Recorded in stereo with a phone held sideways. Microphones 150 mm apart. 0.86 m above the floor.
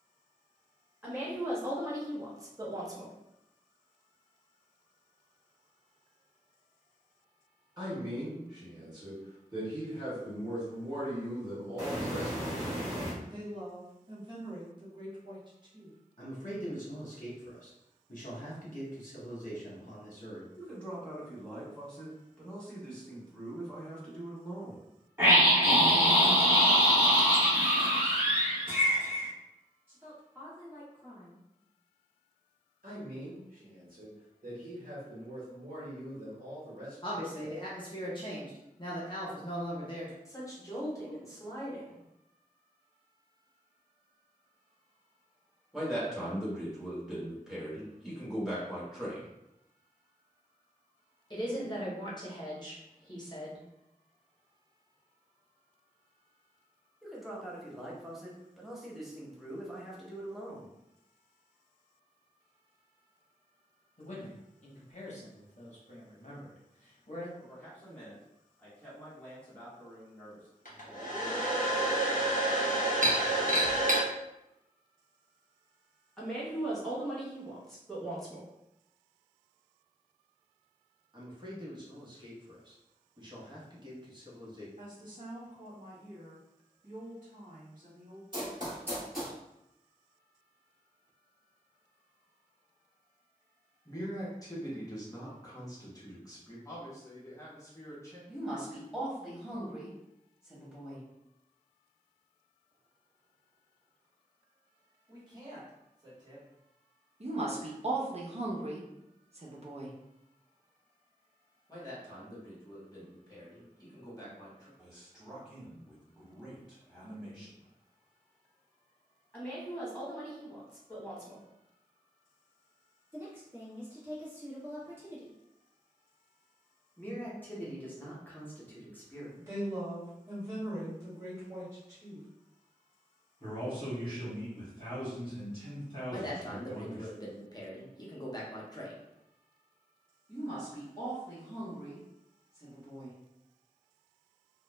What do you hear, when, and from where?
1.0 s a woman speaking: 15° right (ahead or behind), 1.2 m; by 3.1 s 25° right (ahead or behind), 0.6 m
7.8 s a man speaking: 30° right (ahead or behind), 1.5 m
11.8 s a hiss: 20° right (ahead or behind), 1.4 m
13.2 s a woman speaking: 30° right (ahead or behind), 0.8 m
16.2 s a man speaking: 55° left (ahead or behind), 0.7 m
20.6 s a man speaking: 5° left (ahead or behind), 0.8 m
25.2 s a scream: 15° right (ahead or behind), 1.5 m
29.9 s a woman speaking: 15° right (ahead or behind), 1.2 m
32.8 s a man speaking: 65° right (ahead or behind), 0.9 m
37.0 s a man speaking: 35° left (ahead or behind), 0.5 m
40.2 s a woman speaking: 20° left (ahead or behind), 0.8 m
45.7 s a man speaking: 5° right (ahead or behind), 1.2 m
51.3 s a woman speaking: 30° left (ahead or behind), 0.8 m
57.0 s a man speaking: centre (ahead or behind), 0.6 m
64.0 s a man speaking: 50° left (ahead or behind), 0.8 m
67.4 s a man speaking: 10° left (ahead or behind), 1.1 m
70.7 s a hair dryer: 65° left (ahead or behind), 0.8 m
73.0 s breaking glass: 60° right (ahead or behind), 0.5 m
76.2 s a woman speaking: centre (ahead or behind), 0.7 m
81.1 s a man speaking: 30° right (ahead or behind), 0.8 m
84.8 s a woman speaking: 65° right (ahead or behind), 1.1 m
88.3 s running footsteps: 30° right (ahead or behind), 1.3 m; by 89.3 s 5° left (ahead or behind), 1.0 m
93.8 s a man speaking: 25° left (ahead or behind), 0.8 m
96.7 s a man speaking: 20° left (ahead or behind), 0.7 m
98.3 s a woman speaking: centre (ahead or behind), 0.6 m
105.1 s a man speaking: 30° right (ahead or behind), 1.1 m
107.2 s a woman speaking: 45° right (ahead or behind), 0.5 m
111.7 s a man speaking: 25° left (ahead or behind), 1.1 m
114.8 s a man speaking: centre (ahead or behind), 0.8 m
119.3 s a woman speaking: 15° left (ahead or behind), 0.8 m
123.1 s a woman speaking: 15° right (ahead or behind), 1.0 m
127.0 s a man speaking: 10° left (ahead or behind), 0.7 m
129.4 s a woman speaking: 20° right (ahead or behind), 1.4 m
133.4 s a man speaking: 35° left (ahead or behind), 1.3 m
136.1 s a man speaking: 25° left (ahead or behind), 0.5 m
140.3 s a woman speaking: 20° left (ahead or behind), 1.0 m